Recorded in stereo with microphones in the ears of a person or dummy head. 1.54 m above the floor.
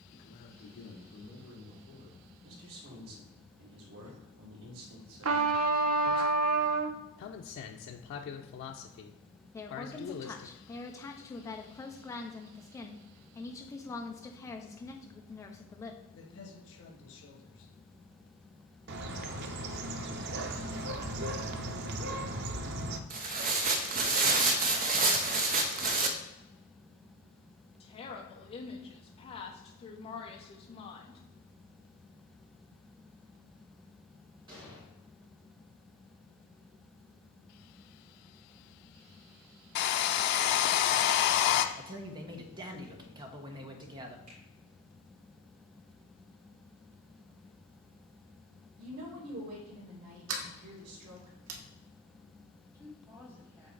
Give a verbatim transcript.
Mister Swainson, in his work on the instincts of common sense and popular philosophy They are organs of touch. They are attached to a bed of close glands under the skin, and each of these long and stiff hairs is connected with the nerves of the lip. The peasant shrugged his shoulders. Terrible images passed through Marius's mind. I tell you, they made a dandy-looking couple when they were together. You know when you awaken in the night and hear the stroke? Two paws of cat.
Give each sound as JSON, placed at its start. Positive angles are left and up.
{"t": 0.1, "sound": "a man speaking", "side_deg": 50, "distance_m": 1.9}
{"t": 2.4, "sound": "a man speaking", "side_deg": -80, "distance_m": 2.0}
{"t": 5.2, "sound": "a trumpet", "side_deg": -80, "distance_m": 0.6}
{"t": 7.2, "sound": "a man speaking", "side_deg": 65, "distance_m": 0.6}
{"t": 9.5, "sound": "a woman speaking", "side_deg": 15, "distance_m": 0.9}
{"t": 16.1, "sound": "a man speaking", "side_deg": 85, "distance_m": 2.5}
{"t": 18.9, "sound": "a bird", "side_deg": -60, "distance_m": 0.7}
{"t": 23.1, "sound": "tearing paper", "side_deg": -45, "distance_m": 0.7}
{"t": 27.8, "sound": "a woman speaking", "side_deg": 30, "distance_m": 1.2}
{"t": 34.5, "sound": "an explosion", "side_deg": -30, "distance_m": 2.5}
{"t": 39.8, "sound": "a hair dryer", "side_deg": 55, "distance_m": 0.6}
{"t": 41.8, "sound": "a man speaking", "side_deg": -25, "distance_m": 0.9}
{"t": 44.3, "sound": "a finger snap", "side_deg": -45, "distance_m": 3.0}
{"t": 48.8, "sound": "a woman speaking", "side_deg": -85, "distance_m": 2.5}
{"t": 50.3, "sound": "a sliding door", "side_deg": -85, "distance_m": 1.3}
{"t": 52.7, "sound": "a woman speaking", "side_deg": -15, "distance_m": 3.0}